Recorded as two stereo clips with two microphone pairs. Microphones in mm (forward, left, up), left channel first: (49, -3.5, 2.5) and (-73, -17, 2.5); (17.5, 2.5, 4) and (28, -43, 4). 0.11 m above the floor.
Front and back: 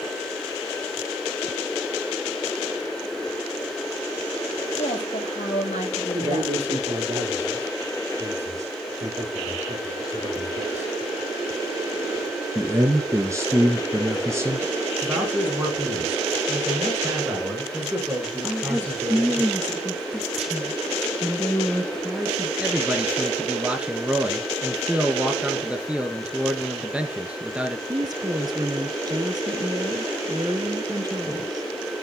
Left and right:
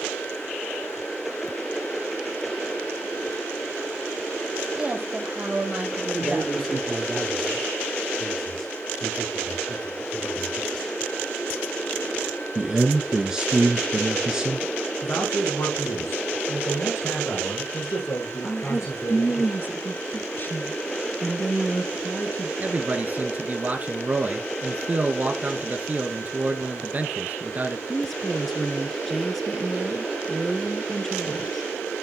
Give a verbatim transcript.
Yes, but how am I to do that? The end goes stream beneficent. About your working list, in the next half hour, consists of the concentrating. And they were quiet. Everybody seemed to be watching Roy, and Phil walked onto the field and toward one of the benches without it. These boys were named James McNair, William, and Harris.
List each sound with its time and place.
4.8 s a woman speaking: 5° right, 5 m
6.1 s a man speaking: 170° right, 3.5 m
12.6 s a man speaking: 140° right, 1.4 m
15.0 s a man speaking: 110° left, 7.5 m
18.4 s a woman speaking: 100° left, 1.8 m
22.6 s a man speaking: 100° right, 1.6 m
27.9 s a woman speaking: 170° right, 1.2 m